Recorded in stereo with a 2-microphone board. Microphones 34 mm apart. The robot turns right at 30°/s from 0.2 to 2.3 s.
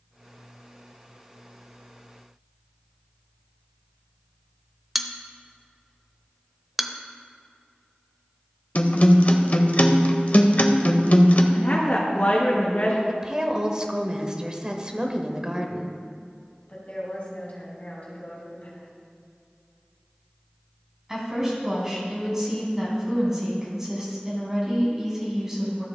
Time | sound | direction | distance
5.0 | a bell | 5° right (ahead or behind) | 0.6 m
8.8 | a guitar | 50° left (ahead or behind) | 0.7 m
11.5 | a woman speaking | 60° left (ahead or behind) | 2.5 m
13.1 | a woman speaking | 25° right (ahead or behind) | 1.0 m
16.7 | a woman speaking | 45° left (ahead or behind) | 3 m
21.1 | a woman speaking | 15° right (ahead or behind) | 3.5 m